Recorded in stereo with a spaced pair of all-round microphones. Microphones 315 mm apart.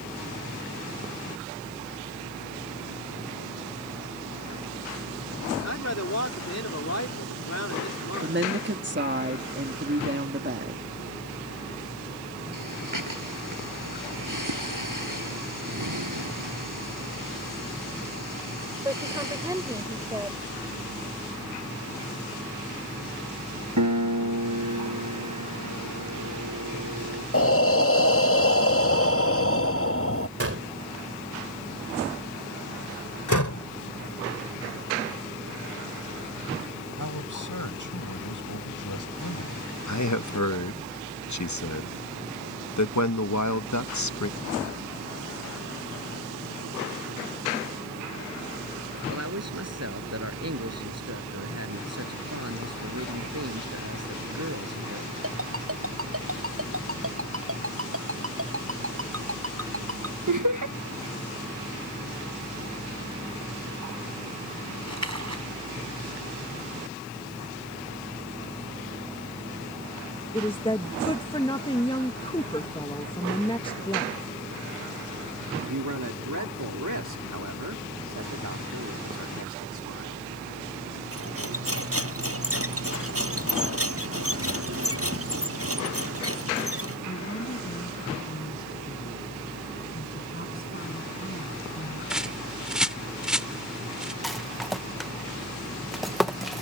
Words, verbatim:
I'd rather walk at the end of a rifle round in this mud. And then look inside and threw down the bag. But you comprehend me, he said. I have heard, she said, that when the wild ducks spring. Well, I wish myself that our English instructor hadn't such fondness for reading things to us as girls here. It is that good-for-nothing young Cooper fellow from the next block. You run a dreadful risk, however, said the doctor with a sarcastic smile.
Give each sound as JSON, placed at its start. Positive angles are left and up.
{"t": 5.6, "sound": "a man speaking", "side_deg": 55}
{"t": 8.2, "sound": "a woman speaking", "side_deg": -35}
{"t": 12.5, "sound": "breathing", "side_deg": -80}
{"t": 18.9, "sound": "a woman speaking", "side_deg": -10}
{"t": 23.8, "sound": "a piano", "side_deg": -70}
{"t": 27.3, "sound": "breathing", "side_deg": 45}
{"t": 30.4, "sound": "a gunshot", "side_deg": -45}
{"t": 33.3, "sound": "a door slam", "side_deg": 70}
{"t": 37.0, "sound": "a man speaking", "side_deg": 80}
{"t": 39.9, "sound": "a man speaking", "side_deg": 65}
{"t": 49.1, "sound": "a woman speaking", "side_deg": -55}
{"t": 55.2, "sound": "a ringtone", "side_deg": -45}
{"t": 60.3, "sound": "laughter", "side_deg": -75}
{"t": 64.9, "sound": "a splash", "side_deg": -55}
{"t": 70.3, "sound": "a woman speaking", "side_deg": 15}
{"t": 75.6, "sound": "a man speaking", "side_deg": -75}
{"t": 81.1, "sound": "cutlery clinking", "side_deg": -45}
{"t": 87.0, "sound": "a woman speaking", "side_deg": 40}
{"t": 92.1, "sound": "a bird", "side_deg": 0}
{"t": 94.2, "sound": "a rattle", "side_deg": 0}